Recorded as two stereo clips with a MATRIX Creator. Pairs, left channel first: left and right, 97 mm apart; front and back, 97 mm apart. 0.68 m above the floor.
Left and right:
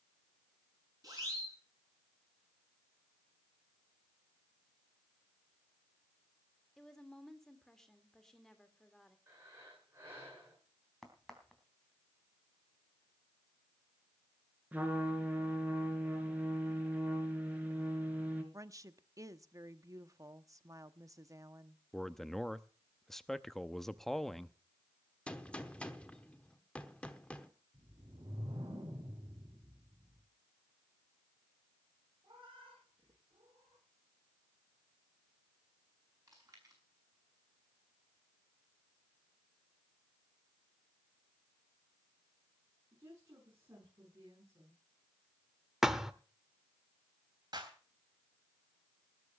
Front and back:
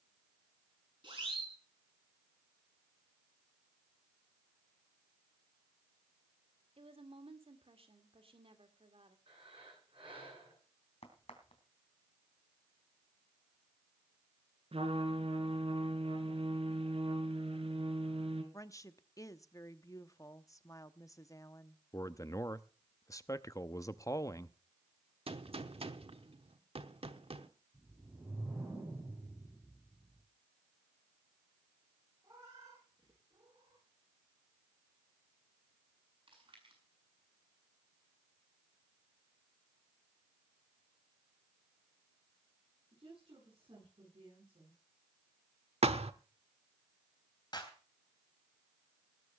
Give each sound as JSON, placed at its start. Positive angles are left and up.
{"t": 1.0, "sound": "a siren", "azimuth_deg": -140, "distance_m": 7.5}
{"t": 6.8, "sound": "a woman speaking", "azimuth_deg": 175, "distance_m": 2.0}
{"t": 9.3, "sound": "breathing", "azimuth_deg": -150, "distance_m": 10.0}
{"t": 11.0, "sound": "a crack", "azimuth_deg": 0, "distance_m": 3.0}
{"t": 14.7, "sound": "a trumpet", "azimuth_deg": -165, "distance_m": 2.0}
{"t": 18.5, "sound": "a woman speaking", "azimuth_deg": -45, "distance_m": 0.9}
{"t": 21.9, "sound": "a man speaking", "azimuth_deg": 5, "distance_m": 0.7}
{"t": 25.3, "sound": "a gunshot", "azimuth_deg": 165, "distance_m": 1.2}
{"t": 27.7, "sound": "a whoosh", "azimuth_deg": -120, "distance_m": 6.5}
{"t": 32.2, "sound": "a cat meowing", "azimuth_deg": -125, "distance_m": 9.5}
{"t": 36.3, "sound": "chewing", "azimuth_deg": -145, "distance_m": 6.5}
{"t": 42.9, "sound": "a woman speaking", "azimuth_deg": -145, "distance_m": 9.0}
{"t": 45.8, "sound": "a thud", "azimuth_deg": -175, "distance_m": 1.0}
{"t": 47.5, "sound": "a clap", "azimuth_deg": -45, "distance_m": 3.5}